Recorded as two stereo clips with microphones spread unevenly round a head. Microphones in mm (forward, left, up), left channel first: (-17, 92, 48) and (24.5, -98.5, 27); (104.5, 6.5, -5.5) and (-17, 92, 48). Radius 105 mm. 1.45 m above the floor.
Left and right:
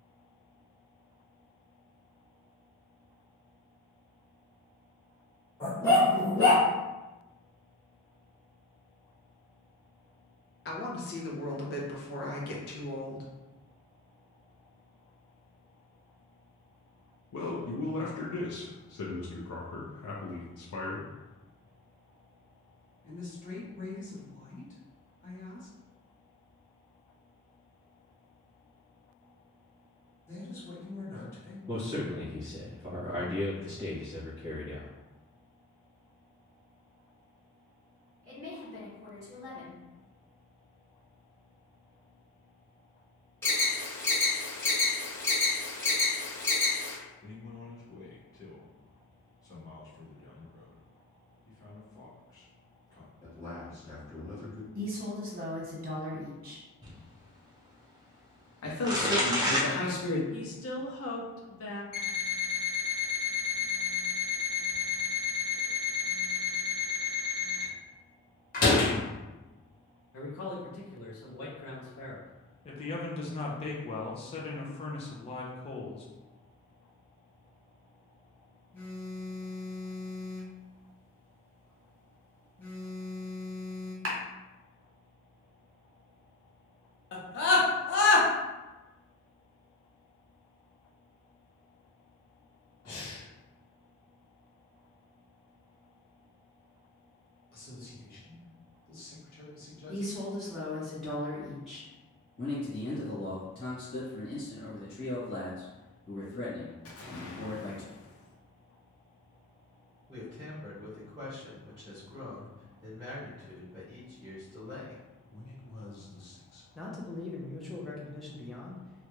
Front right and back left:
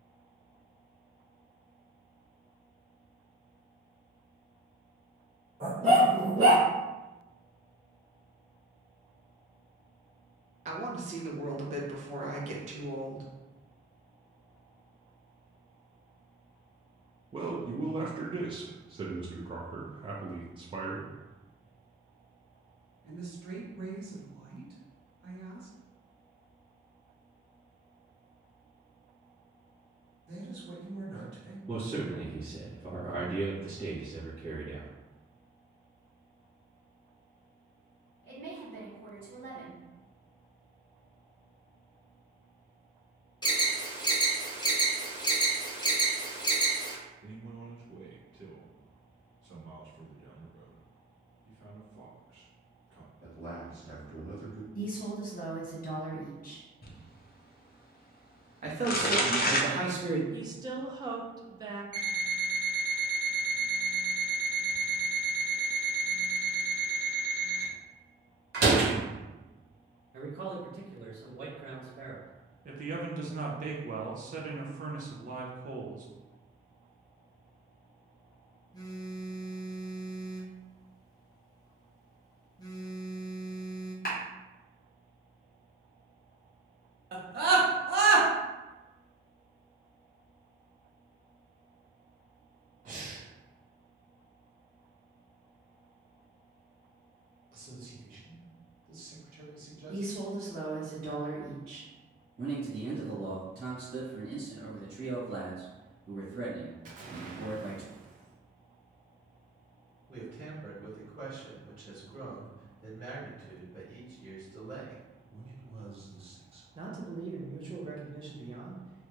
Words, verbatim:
I want to see the world a bit before I get too old. Well, you will after this, said Mister Crocker, happily inspired. And the straight rays of light? I asked. That is what you are not today? Most certainly, he said, if our idea of the state is ever carried out. It may have been a quarter to eleven. He went on his way till, some miles further down the road, he found a fox. Come. At last, after another good... These sold as low as a dollar each. I felt certain that the high spirit... He still hoped that... I recall the particulars of white-crowned sparrow. If the oven does not bake well, set in a furnace of live coals. Association, the secretary suggests. These sold as low as a dollar each. Running to the end of the loft, Tom stood for an instant over the trio of lads who were threatening and bored by... We have tampered with a question which has grown in magnitude by each year's delay. When it was the sixth. Not to believe in mutual recognition beyond,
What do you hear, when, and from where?
5.6 s a dog barking: 165° left, 1.9 m; by 6.7 s 175° left, 1.3 m
10.7 s a woman speaking: 135° left, 0.7 m
17.3 s a man speaking: 90° left, 0.5 m
23.0 s a woman speaking: 155° left, 1.1 m
30.3 s a man speaking: straight behind, 1.6 m
31.7 s a man speaking: 145° right, 1.4 m
38.2 s a woman speaking: 150° right, 1.9 m
43.4 s an alarm: 25° left, 0.8 m
47.2 s a man speaking: 175° left, 1.4 m
53.2 s a man speaking: 170° left, 1.7 m
54.8 s a woman speaking: 35° right, 1.1 m
56.8 s crumpling: 5° right, 0.5 m
58.6 s a man speaking: 100° left, 0.8 m
60.3 s a woman speaking: 95° left, 0.7 m
61.9 s an alarm clock: 75° left, 1.3 m
68.5 s a door slam: 150° left, 1.1 m
70.1 s a man speaking: 115° left, 0.7 m
72.7 s a man speaking: 160° left, 0.6 m
78.7 s a phone buzzing: 45° left, 0.6 m
84.0 s a clap: 90° right, 0.7 m
87.1 s a scream: 140° left, 0.9 m
92.8 s breathing: 120° left, 1.4 m
97.5 s a man speaking: 145° left, 1.2 m
99.9 s a woman speaking: 170° right, 1.6 m
102.4 s a man speaking: 140° left, 1.5 m
106.8 s an explosion: 120° left, 0.8 m
110.1 s a man speaking: 155° right, 1.2 m
115.3 s a man speaking: 100° left, 1.1 m
116.8 s a man speaking: 175° right, 0.5 m